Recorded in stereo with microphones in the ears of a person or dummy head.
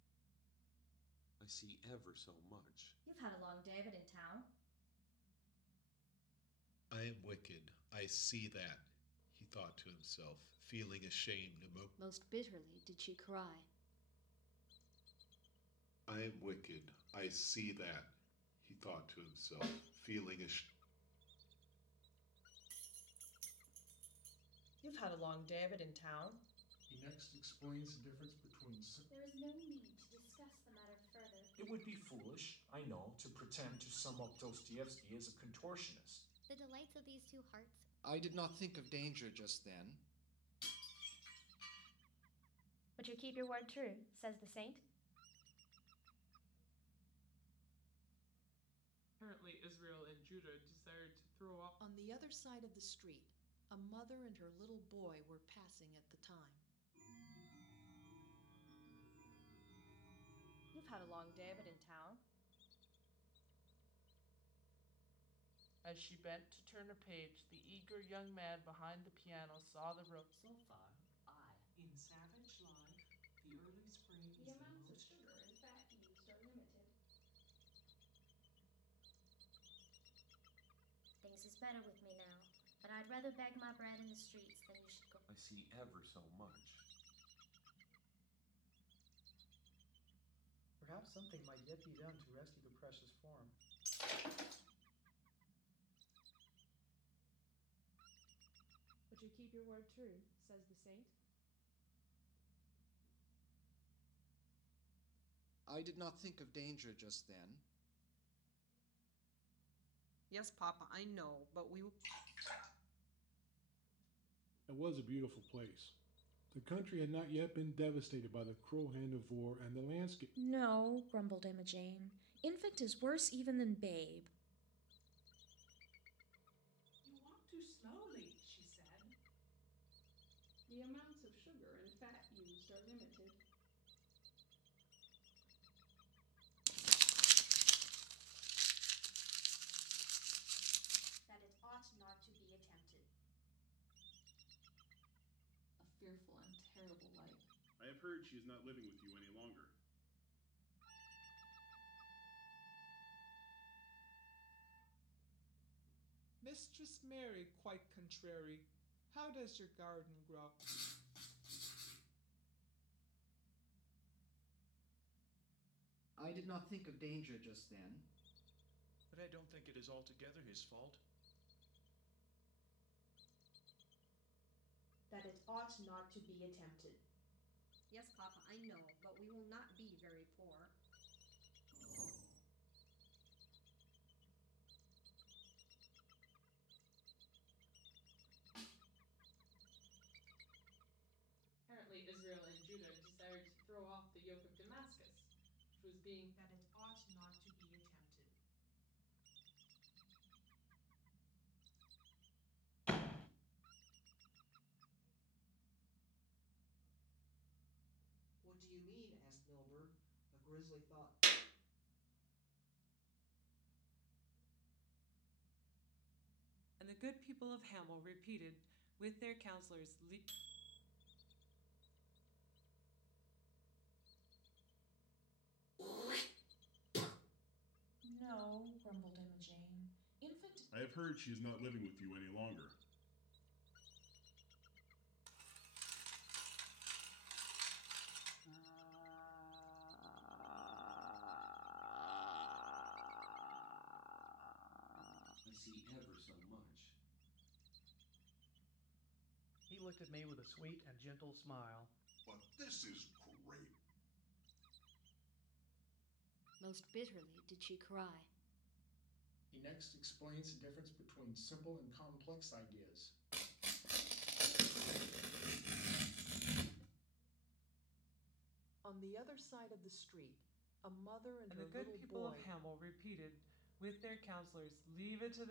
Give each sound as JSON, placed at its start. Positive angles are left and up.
{"t": 1.4, "sound": "a man speaking", "side_deg": 15, "distance_m": 0.8}
{"t": 3.1, "sound": "a woman speaking", "side_deg": -70, "distance_m": 1.6}
{"t": 6.9, "sound": "a man speaking", "side_deg": 40, "distance_m": 0.9}
{"t": 12.0, "sound": "a woman speaking", "side_deg": -25, "distance_m": 0.6}
{"t": 16.1, "sound": "a man speaking", "side_deg": 10, "distance_m": 1.3}
{"t": 19.6, "sound": "a snare drum", "side_deg": -5, "distance_m": 5.0}
{"t": 22.7, "sound": "keys jangling", "side_deg": -55, "distance_m": 1.4}
{"t": 24.8, "sound": "a woman speaking", "side_deg": 30, "distance_m": 1.2}
{"t": 26.9, "sound": "a man speaking", "side_deg": 15, "distance_m": 7.5}
{"t": 29.1, "sound": "a woman speaking", "side_deg": 5, "distance_m": 4.0}
{"t": 31.6, "sound": "a man speaking", "side_deg": -40, "distance_m": 3.0}
{"t": 36.5, "sound": "a woman speaking", "side_deg": -60, "distance_m": 0.8}
{"t": 38.0, "sound": "a man speaking", "side_deg": -45, "distance_m": 1.0}
{"t": 40.6, "sound": "dishes clattering", "side_deg": 20, "distance_m": 5.0}
{"t": 43.0, "sound": "a woman speaking", "side_deg": 5, "distance_m": 0.9}
{"t": 49.2, "sound": "a woman speaking", "side_deg": -15, "distance_m": 2.0}
{"t": 51.8, "sound": "a woman speaking", "side_deg": -60, "distance_m": 1.0}
{"t": 56.9, "sound": "a chime", "side_deg": -55, "distance_m": 2.5}
{"t": 60.7, "sound": "a woman speaking", "side_deg": -10, "distance_m": 0.7}
{"t": 65.8, "sound": "a woman speaking", "side_deg": -10, "distance_m": 1.0}
{"t": 70.3, "sound": "a man speaking", "side_deg": -10, "distance_m": 3.5}
{"t": 71.8, "sound": "a woman speaking", "side_deg": -80, "distance_m": 3.5}
{"t": 74.4, "sound": "a woman speaking", "side_deg": 15, "distance_m": 4.0}
{"t": 81.2, "sound": "a woman speaking", "side_deg": -65, "distance_m": 1.4}
{"t": 85.3, "sound": "a man speaking", "side_deg": -20, "distance_m": 1.4}
{"t": 90.8, "sound": "a man speaking", "side_deg": -30, "distance_m": 1.8}
{"t": 93.8, "sound": "breaking glass", "side_deg": 0, "distance_m": 5.0}
{"t": 99.1, "sound": "a woman speaking", "side_deg": -45, "distance_m": 0.9}
{"t": 105.7, "sound": "a man speaking", "side_deg": -25, "distance_m": 0.7}
{"t": 110.3, "sound": "a woman speaking", "side_deg": -70, "distance_m": 0.7}
{"t": 112.0, "sound": "dripping", "side_deg": 15, "distance_m": 5.5}
{"t": 114.7, "sound": "a man speaking", "side_deg": -35, "distance_m": 0.5}
{"t": 120.4, "sound": "a woman speaking", "side_deg": -55, "distance_m": 0.6}
{"t": 127.0, "sound": "a woman speaking", "side_deg": 5, "distance_m": 6.0}
{"t": 130.7, "sound": "a woman speaking", "side_deg": -35, "distance_m": 2.0}
{"t": 136.7, "sound": "crumpling", "side_deg": -75, "distance_m": 0.8}
{"t": 141.3, "sound": "a woman speaking", "side_deg": 20, "distance_m": 4.0}
{"t": 145.8, "sound": "a woman speaking", "side_deg": -10, "distance_m": 4.0}
{"t": 147.8, "sound": "a man speaking", "side_deg": -20, "distance_m": 2.5}
{"t": 150.8, "sound": "a trumpet", "side_deg": 15, "distance_m": 7.5}
{"t": 156.4, "sound": "a woman speaking", "side_deg": -40, "distance_m": 0.8}
{"t": 160.6, "sound": "writing", "side_deg": 20, "distance_m": 4.5}
{"t": 166.2, "sound": "a man speaking", "side_deg": -15, "distance_m": 2.5}
{"t": 169.1, "sound": "a man speaking", "side_deg": -70, "distance_m": 1.1}
{"t": 175.1, "sound": "a woman speaking", "side_deg": 15, "distance_m": 2.0}
{"t": 177.9, "sound": "a woman speaking", "side_deg": -70, "distance_m": 1.2}
{"t": 181.7, "sound": "a whoosh", "side_deg": -60, "distance_m": 2.5}
{"t": 188.6, "sound": "a snare drum", "side_deg": -5, "distance_m": 4.0}
{"t": 191.7, "sound": "a woman speaking", "side_deg": 0, "distance_m": 4.5}
{"t": 196.4, "sound": "a woman speaking", "side_deg": 0, "distance_m": 7.0}
{"t": 202.9, "sound": "a door slam", "side_deg": 0, "distance_m": 0.9}
{"t": 208.4, "sound": "a woman speaking", "side_deg": 30, "distance_m": 5.0}
{"t": 211.2, "sound": "a clap", "side_deg": -40, "distance_m": 2.5}
{"t": 216.8, "sound": "a woman speaking", "side_deg": -55, "distance_m": 0.9}
{"t": 220.3, "sound": "a microwave", "side_deg": -40, "distance_m": 1.2}
{"t": 225.8, "sound": "throat clearing", "side_deg": 25, "distance_m": 5.0}
{"t": 228.0, "sound": "a woman speaking", "side_deg": -65, "distance_m": 3.5}
{"t": 230.7, "sound": "a man speaking", "side_deg": 55, "distance_m": 0.9}
{"t": 235.3, "sound": "a dropped coin", "side_deg": -40, "distance_m": 1.5}
{"t": 238.4, "sound": "frying", "side_deg": 25, "distance_m": 0.6}
{"t": 245.4, "sound": "a man speaking", "side_deg": 25, "distance_m": 3.0}
{"t": 249.7, "sound": "a man speaking", "side_deg": 5, "distance_m": 0.7}
{"t": 252.3, "sound": "a man speaking", "side_deg": -15, "distance_m": 2.5}
{"t": 256.6, "sound": "a woman speaking", "side_deg": -50, "distance_m": 0.9}
{"t": 259.5, "sound": "a man speaking", "side_deg": 20, "distance_m": 3.5}
{"t": 263.3, "sound": "tearing paper", "side_deg": -10, "distance_m": 1.1}
{"t": 268.8, "sound": "a woman speaking", "side_deg": -20, "distance_m": 1.0}
{"t": 271.5, "sound": "a woman speaking", "side_deg": -20, "distance_m": 1.4}